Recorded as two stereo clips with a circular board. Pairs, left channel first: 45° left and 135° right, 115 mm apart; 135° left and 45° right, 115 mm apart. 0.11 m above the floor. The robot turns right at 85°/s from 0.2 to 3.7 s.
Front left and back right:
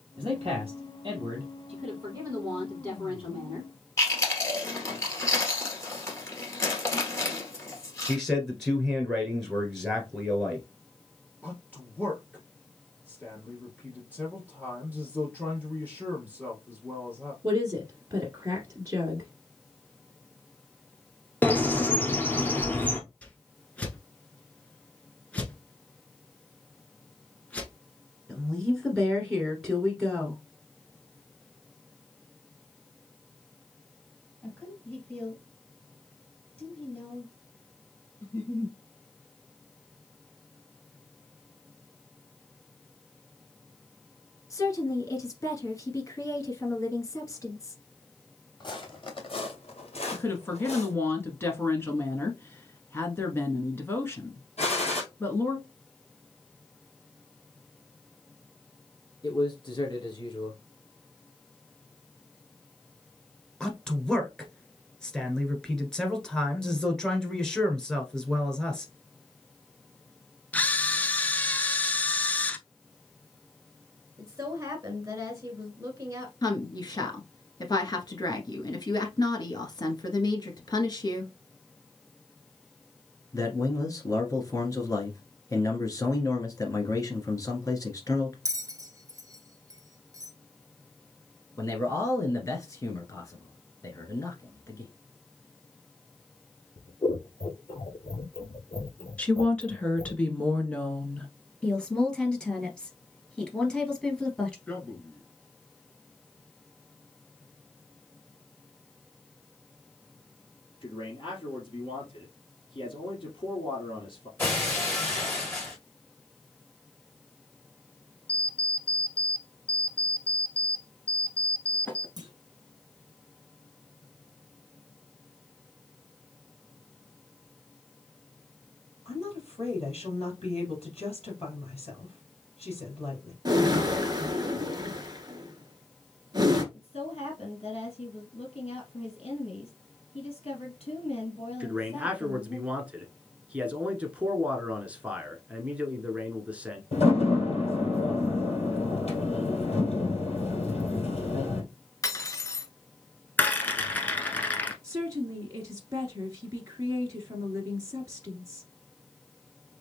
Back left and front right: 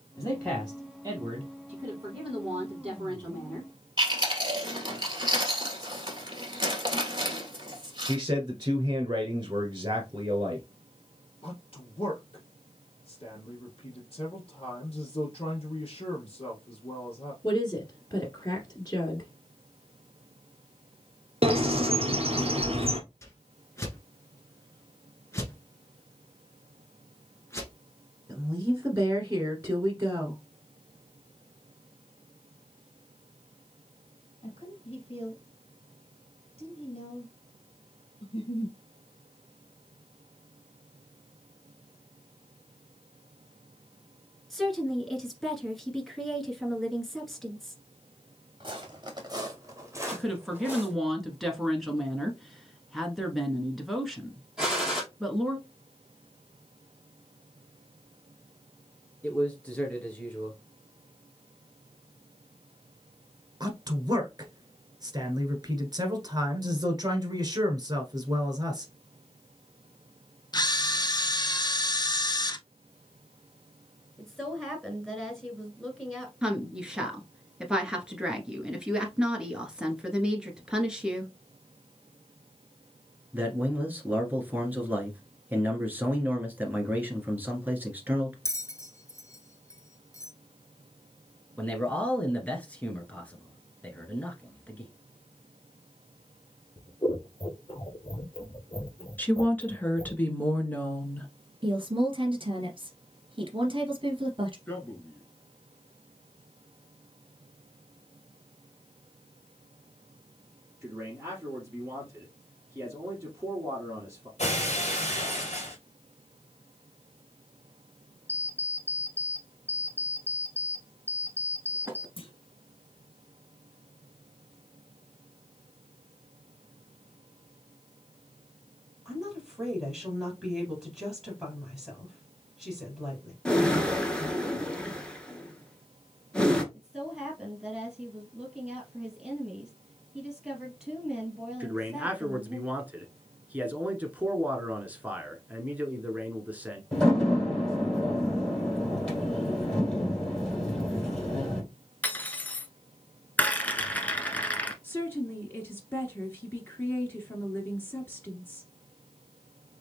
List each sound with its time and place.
0.2 s a man speaking: 175° right, 2.5 m; by 1.5 s 60° right, 2.5 m
1.7 s a woman speaking: 125° right, 3 m; by 3.7 s 45° left, 3 m
4.0 s chewing: 10° right, 1.7 m
8.1 s a man speaking: 45° right, 1.3 m
11.4 s a man speaking: 120° left, 1.9 m
17.4 s a woman speaking: 175° left, 1.6 m
21.4 s a bird: 25° right, 1.0 m
23.2 s a whoosh: 110° left, 1.3 m
28.3 s a woman speaking: 35° right, 1.4 m
34.4 s a woman speaking: 120° left, 3 m
38.2 s a giggle: 115° left, 1.0 m
44.5 s a woman speaking: 45° left, 1.6 m
48.6 s footsteps: straight ahead, 1.8 m; by 51.0 s 35° left, 2 m
50.1 s a woman speaking: 40° left, 1.3 m
54.6 s a gunshot: 40° left, 2.0 m
59.2 s a man speaking: 60° left, 1.5 m
63.6 s a man speaking: 35° right, 1.4 m
70.5 s a camera shutter: 115° left, 0.5 m
74.2 s a woman speaking: 140° right, 1.7 m
76.4 s a woman speaking: 30° left, 1.3 m
83.3 s a man speaking: 15° left, 1.5 m
88.5 s a bell: 175° right, 0.6 m
91.6 s a man speaking: 70° left, 1.5 m
96.8 s scissors: 80° left, 1.0 m
99.2 s a woman speaking: 100° left, 1.1 m
101.6 s a woman speaking: 35° right, 1.7 m
104.7 s a man speaking: 100° left, 1.6 m
110.8 s a man speaking: 25° left, 2 m
114.4 s breaking glass: 115° left, 2.5 m
118.3 s an alarm clock: 10° right, 0.9 m
122.2 s a clunk: 175° left, 1.3 m
129.1 s a woman speaking: 45° left, 3 m
133.4 s a whoosh: 150° right, 0.9 m
136.7 s a woman speaking: 40° left, 2.5 m
141.6 s a man speaking: 85° right, 1.1 m
146.9 s a door slam: 55° left, 3 m
152.0 s cutlery clinking: 75° left, 0.7 m
153.4 s a rattle: 85° left, 0.9 m
154.8 s a woman speaking: 170° right, 1.4 m